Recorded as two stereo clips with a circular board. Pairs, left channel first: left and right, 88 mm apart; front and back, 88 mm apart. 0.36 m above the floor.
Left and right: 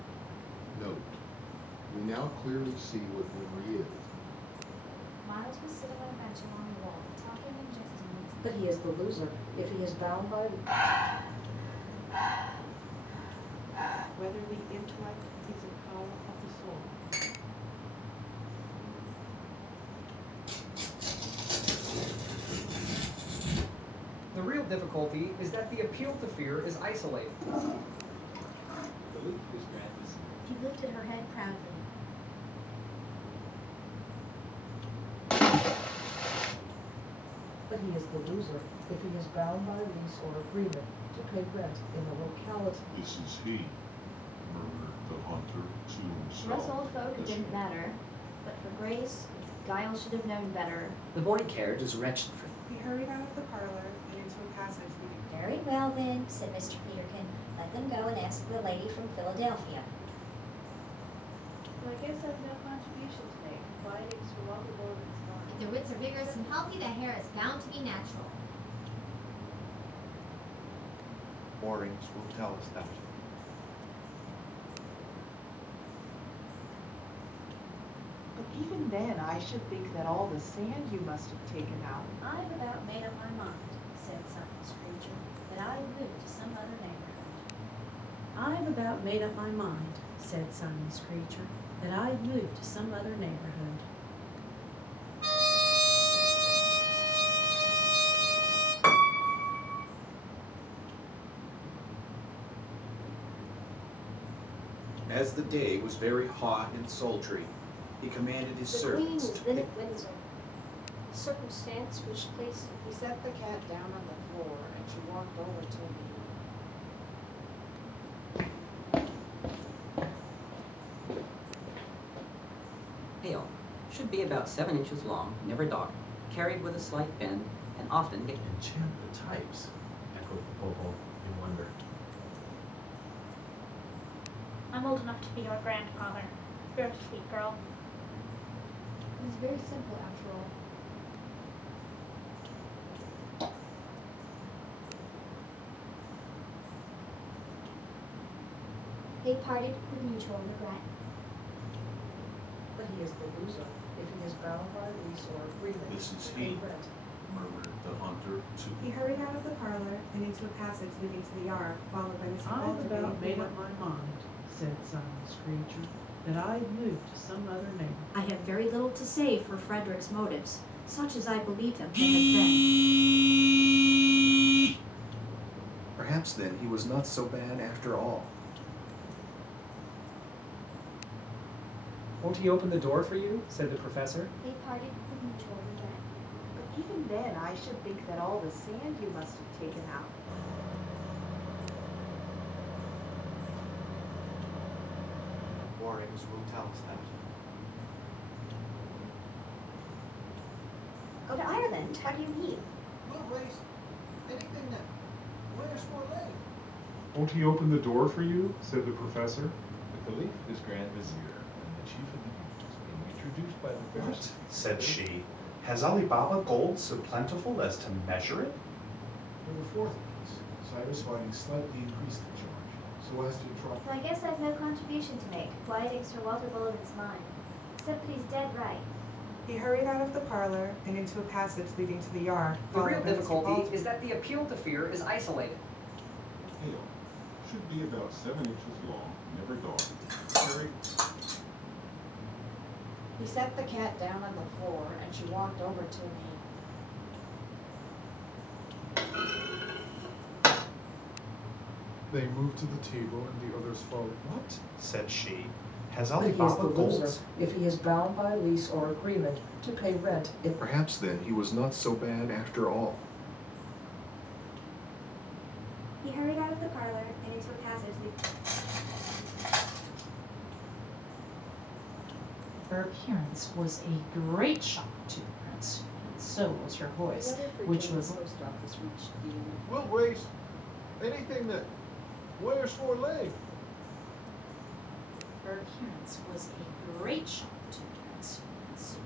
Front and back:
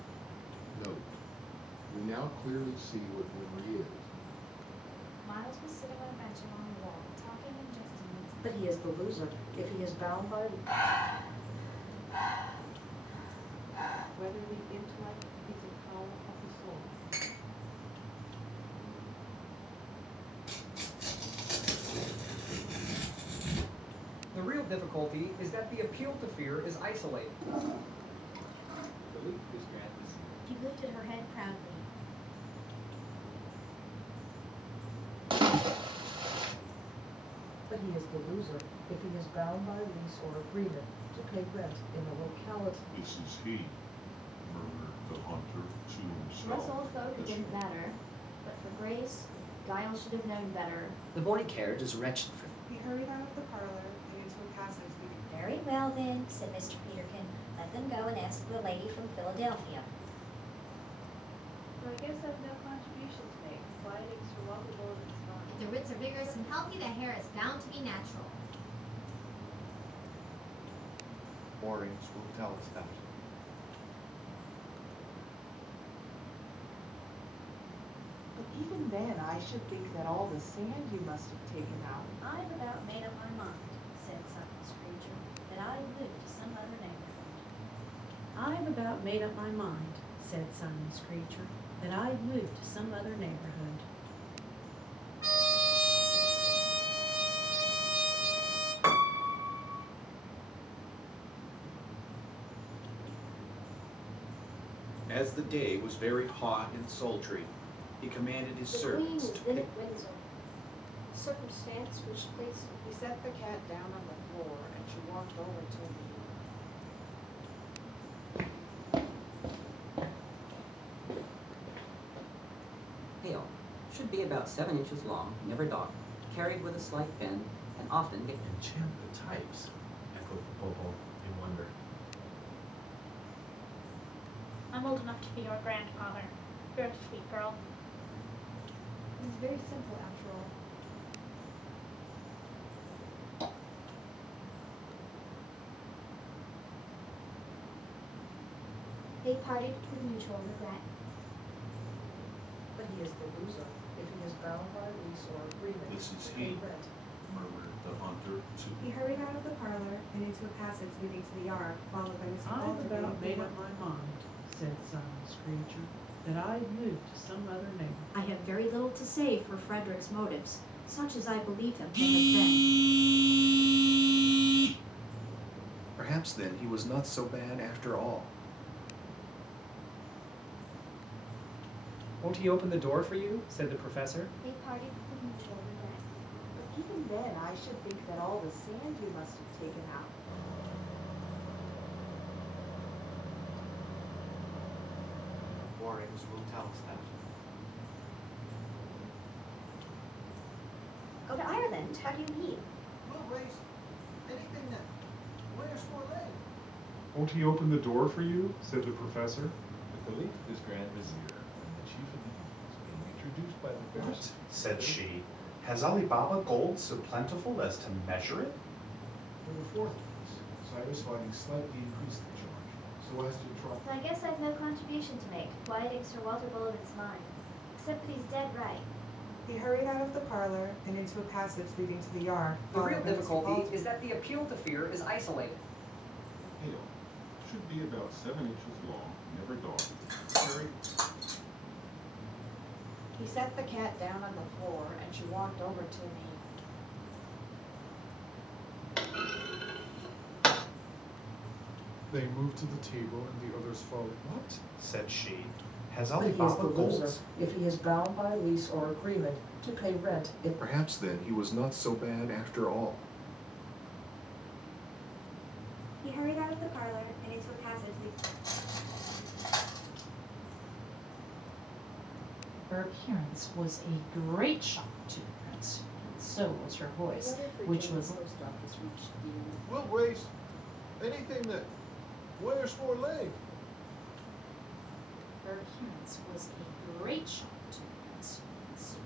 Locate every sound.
0.7 s a man speaking: 30° left, 1.0 m; by 4.1 s 155° right, 1.6 m
5.2 s a woman speaking: 90° right, 1.4 m
8.4 s a woman speaking: 95° right, 2.5 m
10.7 s breathing: 40° right, 1.1 m
14.2 s a woman speaking: 165° left, 0.9 m
17.1 s a clink: 130° right, 0.7 m
20.5 s tearing paper: 95° right, 1.8 m
24.3 s a man speaking: 130° right, 1.3 m
27.4 s a toilet flushing: 150° left, 0.8 m
29.0 s a man speaking: 115° right, 2 m
30.5 s a woman speaking: 115° left, 1.2 m
35.3 s a splash: 170° left, 0.7 m
37.7 s a woman speaking: 110° right, 2 m
42.9 s a man speaking: 75° right, 1.6 m
46.4 s a woman speaking: straight behind, 0.9 m
51.1 s a man speaking: 75° right, 1.0 m
52.7 s a woman speaking: 145° right, 1.9 m
55.2 s a woman speaking: 105° right, 2.0 m
61.8 s a woman speaking: 90° right, 1.8 m
65.5 s a woman speaking: 85° right, 2 m
71.6 s a man speaking: 150° left, 1.0 m
78.4 s a woman speaking: 175° left, 1.1 m
82.2 s a woman speaking: 125° right, 3 m
88.3 s a woman speaking: 120° right, 1.0 m
95.2 s a trumpet: 130° right, 3 m
98.8 s a piano: 140° left, 0.6 m
105.1 s a man speaking: 70° right, 1.0 m
108.7 s a woman speaking: straight ahead, 1.1 m
112.8 s a woman speaking: 75° right, 1.1 m
118.3 s footsteps: 125° left, 0.6 m; by 122.3 s 130° right, 2 m
123.2 s a man speaking: straight behind, 1.0 m
128.4 s a man speaking: 110° right, 3 m
134.7 s a woman speaking: 50° left, 0.9 m
139.2 s a woman speaking: 115° right, 1.8 m
143.4 s tapping: 120° right, 2 m
149.2 s a woman speaking: 70° right, 1.5 m
152.8 s a woman speaking: 100° right, 2 m
155.9 s a man speaking: 135° right, 1.4 m
158.8 s a woman speaking: 100° right, 1.7 m
162.4 s a woman speaking: 130° right, 0.8 m
168.1 s a woman speaking: 40° left, 1.2 m
171.9 s a phone buzzing: 145° right, 0.7 m
176.0 s a man speaking: 90° right, 0.9 m
182.2 s a man speaking: 95° right, 1.1 m
184.4 s a woman speaking: 130° right, 2 m
186.6 s a woman speaking: 20° left, 1.2 m
190.3 s a microwave: 20° right, 1.0 m
195.8 s a man speaking: 95° right, 3 m
201.3 s a woman speaking: 90° right, 2 m
203.1 s a man speaking: 90° right, 2 m
207.1 s a man speaking: 110° right, 1.4 m
209.9 s a man speaking: 150° left, 1.1 m
213.9 s a man speaking: 105° right, 2 m
219.4 s a man speaking: 105° right, 2.5 m
223.8 s a woman speaking: 125° right, 1.9 m
229.5 s a woman speaking: 10° left, 1.5 m
232.7 s a man speaking: 50° right, 1.4 m
236.6 s a man speaking: 85° right, 2.5 m
239.8 s breaking glass: 135° right, 1.3 m
243.2 s a woman speaking: 105° right, 1.9 m
249.0 s a clunk: 70° right, 0.8 m
252.1 s a man speaking: 100° left, 0.8 m
254.2 s a man speaking: 40° left, 0.9 m
256.2 s a woman speaking: 130° right, 3 m
260.6 s a man speaking: 135° left, 0.8 m
266.0 s a woman speaking: 120° right, 2.5 m
268.2 s cutlery clinking: 30° right, 1.0 m
272.7 s a woman speaking: 120° right, 1.6 m
277.1 s a woman speaking: 30° right, 1.1 m
279.7 s a man speaking: 130° left, 0.9 m
285.4 s a woman speaking: 155° right, 1.3 m